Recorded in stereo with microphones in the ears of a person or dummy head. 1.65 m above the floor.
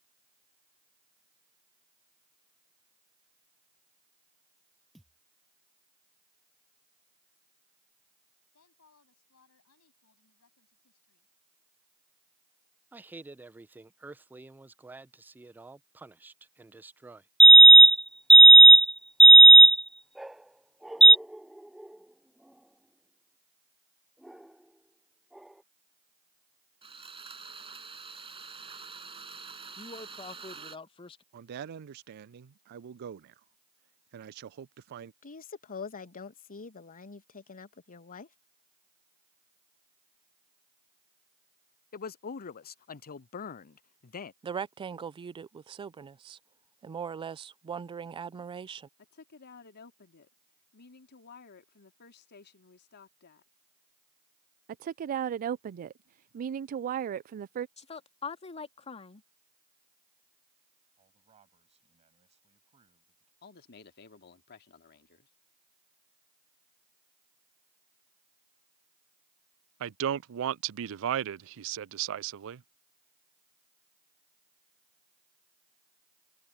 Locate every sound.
5.0 s a thud: centre (ahead or behind)
8.5 s a woman speaking: 90° left
12.9 s a man speaking: 15° right (ahead or behind)
17.4 s a fire alarm: centre (ahead or behind)
20.1 s a dog barking: 5° right (ahead or behind)
26.8 s sawing: 30° right (ahead or behind)
29.8 s a man speaking: 35° left (ahead or behind)
31.3 s a man speaking: 60° right (ahead or behind)
35.2 s a woman speaking: 40° left (ahead or behind)
41.9 s a man speaking: 45° left (ahead or behind)
44.4 s a woman speaking: 25° right (ahead or behind)
49.0 s a woman speaking: 55° left (ahead or behind)
54.7 s a woman speaking: 40° right (ahead or behind)
57.8 s a woman speaking: 30° left (ahead or behind)
61.0 s a man speaking: 35° right (ahead or behind)
63.4 s a man speaking: 60° left (ahead or behind)
69.8 s a man speaking: 70° right (ahead or behind)